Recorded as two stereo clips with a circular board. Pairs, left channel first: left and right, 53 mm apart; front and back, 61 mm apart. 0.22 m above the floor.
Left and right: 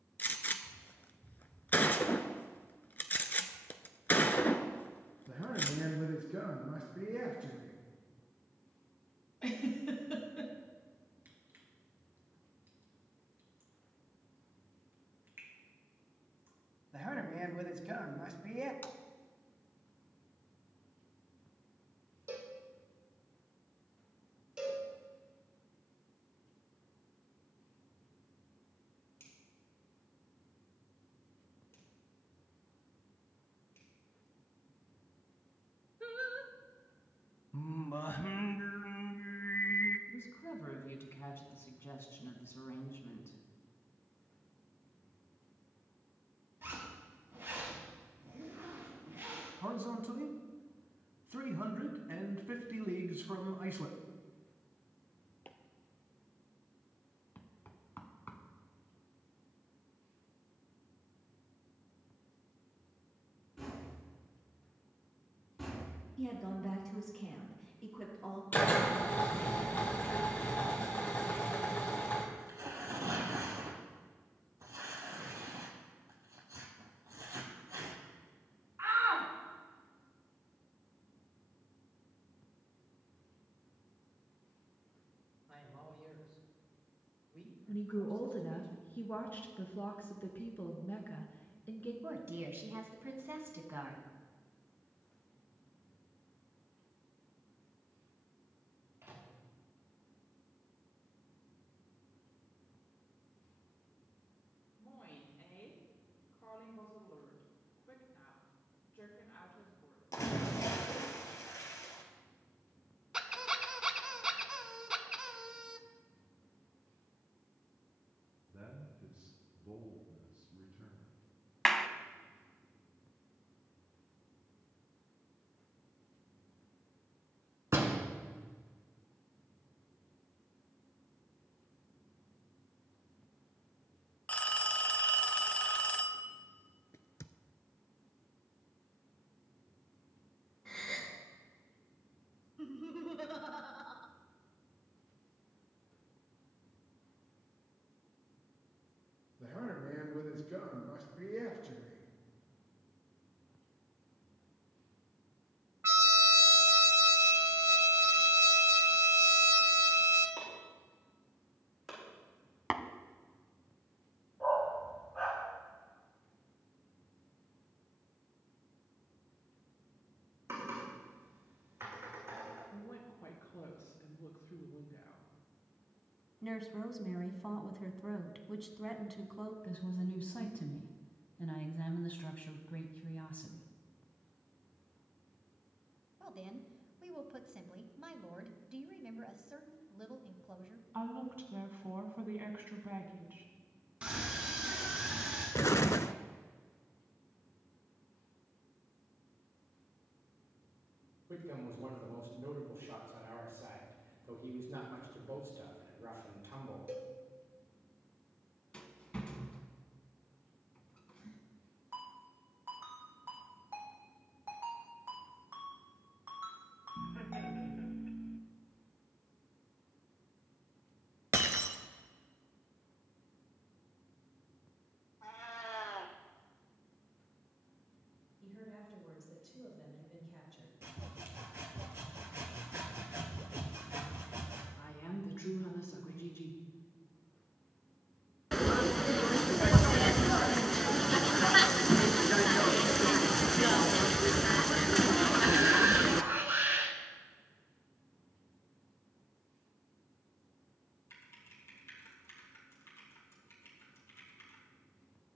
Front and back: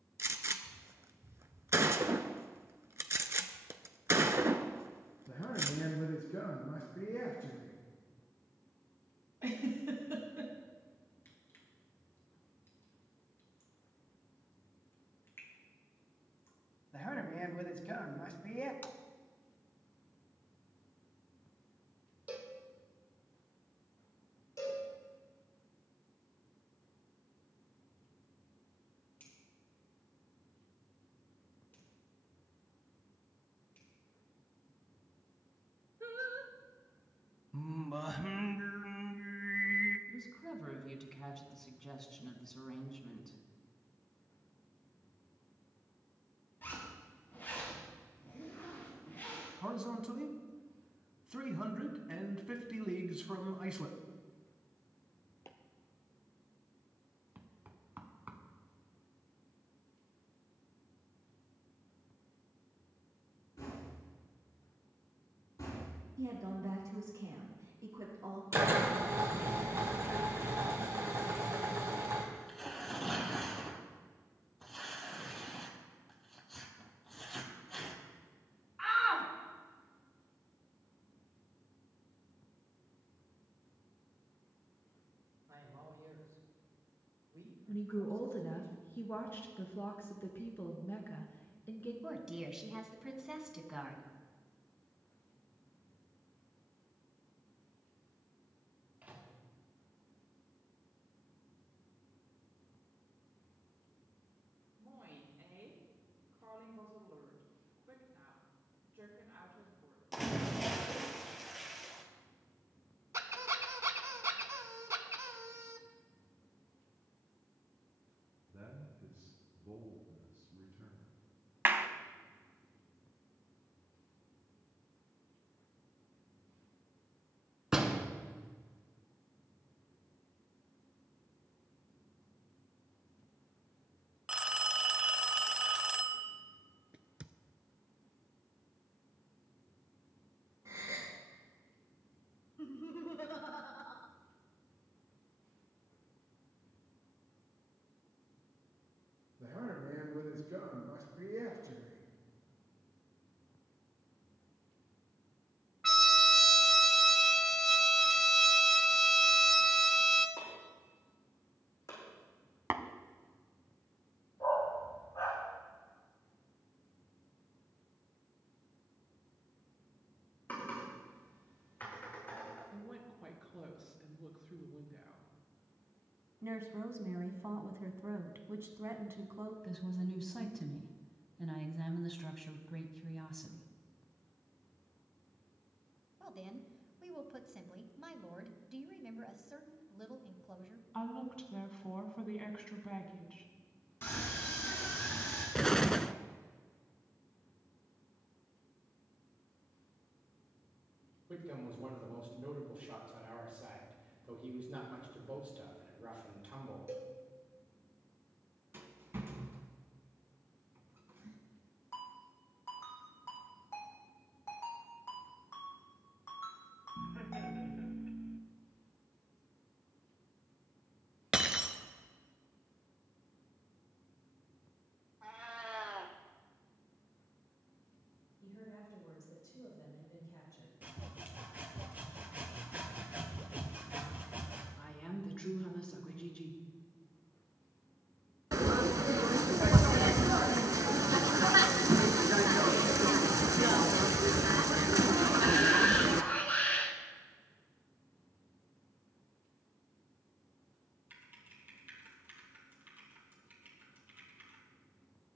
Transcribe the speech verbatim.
The hunter man with his gun must be after me. The hunter man with his gun must be after me. It was clever of you to catch at the suggestion of this arrangement. Horizontally, three hundred fifty leagues from Iceland. He had gone back to his camp, equipped all... Ah! I am all ears. We... When he grew old enough, he watched the flocks of the people of Mecca and gave... Poor dear, she has the princess to guard. Carling was alert, quick now, jerking out his words. Then his boldness returned. The hunter man with his gun must be after me. They went quite close and looked through the window. Nurse Rosemary fought with her throat, which threatened to close. This was a new sight to me, and I examined the structure with great curiosity. Well then, we will put simply, my lord, do you remember a certain little enclosure? I looked, therefore, for the extra baggage. Whitcomb was one of the most notable shots on our side, though he was not much to boast of in a rough and tumble. He heard afterwards that two of them had been captured. I am the true Hana Sakuijiji.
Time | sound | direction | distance
0.2 | a gunshot | 140° left | 0.8 m
5.3 | a man speaking | 25° right | 2.0 m
9.4 | a giggle | 160° left | 2.5 m
11.2 | crushing | 45° right | 3 m
16.9 | a man speaking | 35° right | 1.7 m
18.8 | a splash | 50° left | 1.1 m
22.3 | a cowbell | 120° right | 2.5 m
24.6 | a cowbell | 15° right | 6 m
29.2 | a finger snap | 55° left | 5.5 m
36.0 | singing | 150° right | 1.0 m
37.5 | singing | 85° left | 0.9 m
40.1 | a woman speaking | 80° left | 2 m
46.6 | a zipper | 50° right | 4.5 m
49.6 | a man speaking | 110° right | 1.4 m
55.5 | chopping | 35° left | 1.2 m
57.4 | knocking | 130° left | 1.5 m
63.6 | knocking | 5° left | 5.5 m
66.2 | a woman speaking | 175° left | 4.5 m
68.5 | a drill | 145° left | 2.5 m
72.3 | tearing paper | 85° right | 2.5 m
78.8 | a shout | 90° right | 2.5 m
85.5 | a man speaking | 165° right | 5 m
87.7 | a woman speaking | 45° left | 2.5 m
92.0 | a woman speaking | 105° right | 2.0 m
99.0 | a microwave | 120° right | 5 m
104.8 | a woman speaking | 140° left | 3.5 m
110.1 | a splash | 90° left | 1.9 m
113.1 | a squeak | 160° right | 1.0 m
118.5 | a man speaking | 140° right | 2.0 m
121.7 | a clap | 170° left | 0.9 m
127.7 | a door slam | 105° right | 1.8 m
134.3 | a phone ringing | 120° left | 0.9 m
136.9 | a crack | 110° left | 0.5 m
140.7 | a gasp | 170° left | 5.5 m
142.6 | laughter | 5° right | 1.4 m
149.4 | a man speaking | 170° right | 6.5 m
155.8 | a trumpet | 85° right | 0.8 m
160.4 | chopping | 5° right | 7 m
162.7 | tapping | 160° right | 0.8 m
164.4 | a dog barking | 10° left | 7 m
170.5 | typing on a keyboard | 60° right | 6.5 m
172.7 | a woman speaking | 100° left | 3 m
176.4 | a woman speaking | straight behind | 1.5 m
179.6 | a woman speaking | 80° left | 1.2 m
186.2 | a woman speaking | 120° right | 1.0 m
190.9 | a woman speaking | 70° right | 1.7 m
194.0 | a scream | 30° right | 2.5 m
195.6 | an explosion | 80° left | 0.5 m
201.3 | a man speaking | 115° right | 6.5 m
206.9 | a cowbell | 135° right | 3 m
208.7 | a rattle | 155° left | 1.9 m
211.9 | a ringtone | 45° right | 4 m
217.0 | laughter | 165° left | 1.0 m
221.3 | breaking glass | 105° right | 1.0 m
225.2 | a cat meowing | 110° left | 1.5 m
228.4 | a woman speaking | straight ahead | 7 m
230.8 | sawing | 120° right | 2 m
234.8 | a woman speaking | 70° left | 3 m
238.5 | frying | 175° left | 0.6 m
245.4 | a shout | 55° right | 2 m
251.1 | typing on a keyboard | 125° left | 3 m